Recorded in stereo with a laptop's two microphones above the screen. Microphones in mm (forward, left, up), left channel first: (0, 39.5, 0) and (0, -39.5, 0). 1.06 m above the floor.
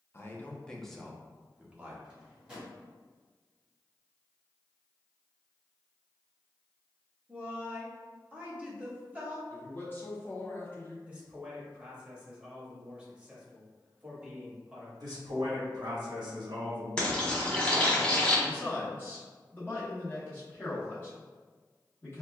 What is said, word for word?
I don't think so, replied Why, I did the thou- If we went so far after you- This poetic process is all the more successful for being part of- This poetic process is all the more- Besides, the bite in the neck is paralyzing.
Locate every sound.
0.1 s a man speaking: 30° left (ahead or behind), 0.6 m; by 1.9 s 20° right (ahead or behind), 1.1 m
2.0 s a drawer: 20° right (ahead or behind), 1.8 m
7.3 s a woman speaking: 20° right (ahead or behind), 1.6 m
9.5 s a man speaking: 25° left (ahead or behind), 1.1 m
11.1 s a man speaking: 15° right (ahead or behind), 1.5 m
15.0 s a man speaking: 60° right (ahead or behind), 1.5 m
17.0 s frying: 10° left (ahead or behind), 1.3 m
18.4 s a man speaking: 25° left (ahead or behind), 0.7 m